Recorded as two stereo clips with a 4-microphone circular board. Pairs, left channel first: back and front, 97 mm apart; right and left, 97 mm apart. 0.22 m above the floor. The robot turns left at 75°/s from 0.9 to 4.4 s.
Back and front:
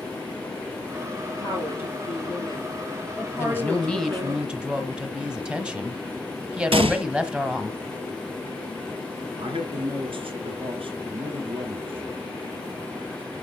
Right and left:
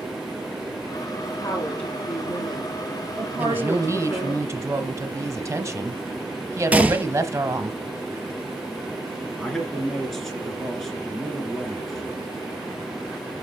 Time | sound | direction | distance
1.4 | a woman speaking | 140° right | 3.5 m
3.4 | a woman speaking | 145° left | 1.1 m
6.7 | a gunshot | 15° left | 0.9 m
9.4 | a man speaking | 5° right | 3 m